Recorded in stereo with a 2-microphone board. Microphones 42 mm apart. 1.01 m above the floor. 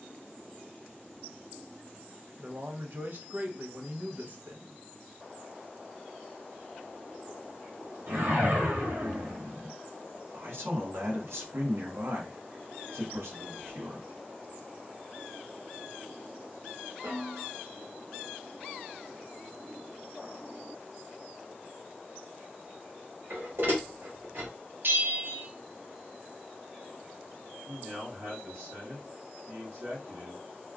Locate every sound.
2.4 s a man speaking: 50° right (ahead or behind), 0.7 m
8.1 s a whoosh: 70° right (ahead or behind), 2 m
10.3 s a man speaking: 75° right (ahead or behind), 1.1 m
17.0 s a snare drum: 90° right, 1.9 m
23.3 s dishes clattering: 65° right (ahead or behind), 1.1 m
24.8 s a bell: 60° right (ahead or behind), 0.5 m
27.6 s a man speaking: 65° right (ahead or behind), 1.6 m